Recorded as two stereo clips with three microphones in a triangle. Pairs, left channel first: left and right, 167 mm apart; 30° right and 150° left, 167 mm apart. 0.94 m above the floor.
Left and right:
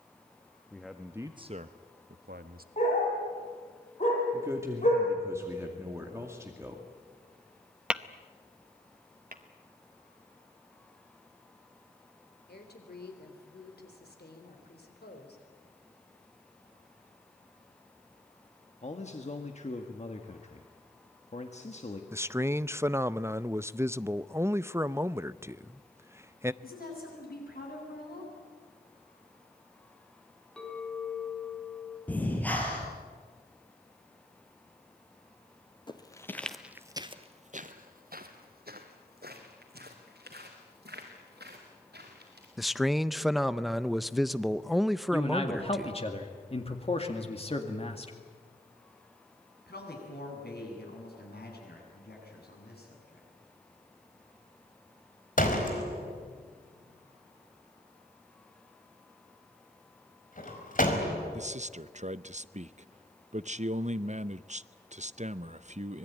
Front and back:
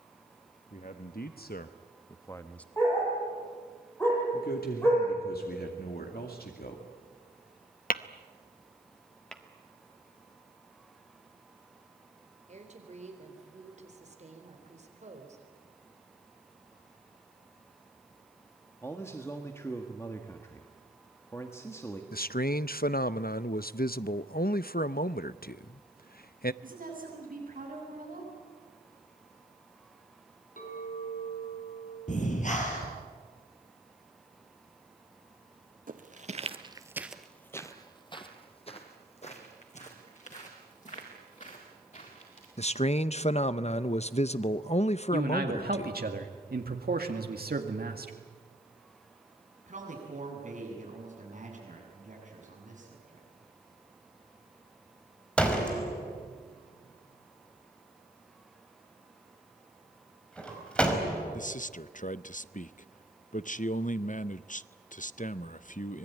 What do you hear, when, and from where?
0.7 s a man speaking: 5° left, 1.4 m; by 2.7 s 115° right, 1.5 m
2.8 s a dog barking: 45° left, 7.5 m
4.3 s a man speaking: 15° right, 2.5 m
7.9 s tapping: 5° right, 0.7 m
9.3 s tapping: 115° right, 1.8 m
12.5 s a woman speaking: 105° left, 3.5 m
18.8 s a man speaking: 45° left, 1.4 m
22.1 s a man speaking: 15° right, 0.5 m
26.6 s a woman speaking: 115° left, 8.5 m
30.6 s a clink: 5° left, 5 m
32.1 s breathing: 10° left, 3.5 m
35.9 s footsteps: 145° left, 1.5 m; by 42.5 s 70° right, 6.5 m
42.6 s a man speaking: straight ahead, 0.6 m
45.1 s a man speaking: 140° left, 2 m
49.7 s a man speaking: 105° left, 7.5 m
55.4 s a door slam: 55° left, 4.5 m
61.3 s a man speaking: 55° right, 0.6 m